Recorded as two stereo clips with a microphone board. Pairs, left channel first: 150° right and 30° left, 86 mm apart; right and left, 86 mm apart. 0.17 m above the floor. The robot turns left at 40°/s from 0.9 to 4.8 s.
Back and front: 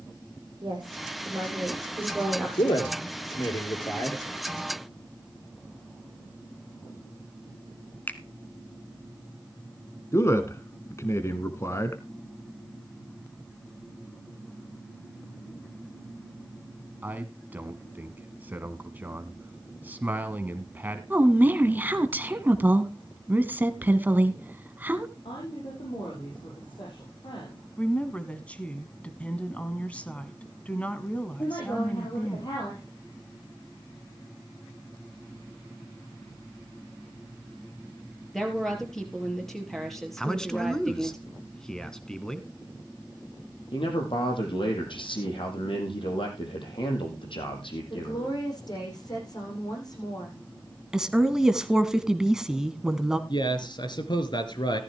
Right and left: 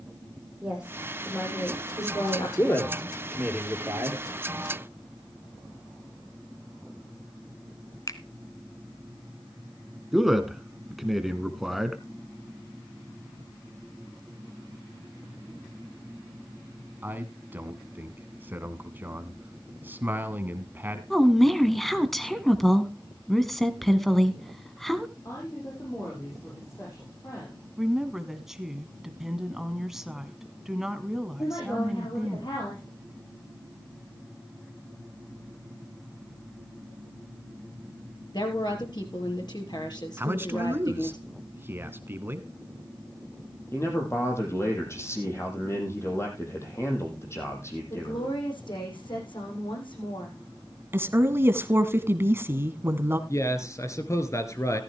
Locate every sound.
0.6 s a woman speaking: 10° left, 8 m; by 2.5 s 55° right, 8 m
2.6 s a man speaking: 145° right, 3 m; by 4.2 s 145° left, 3 m
8.1 s a finger snap: 90° right, 1.1 m
10.1 s a man speaking: 175° left, 1.4 m
17.0 s a man speaking: 65° left, 1.1 m
21.1 s a woman speaking: 5° right, 1.3 m
25.2 s a woman speaking: 140° right, 6 m
27.8 s a woman speaking: 165° left, 1.3 m
31.4 s a woman speaking: 115° right, 5 m
38.3 s a woman speaking: 60° right, 4 m
40.2 s a man speaking: 135° left, 1.4 m
43.7 s a man speaking: 150° right, 5 m
47.9 s a woman speaking: 110° right, 8.5 m
50.9 s a woman speaking: 110° left, 1.1 m
53.3 s a man speaking: 140° right, 2 m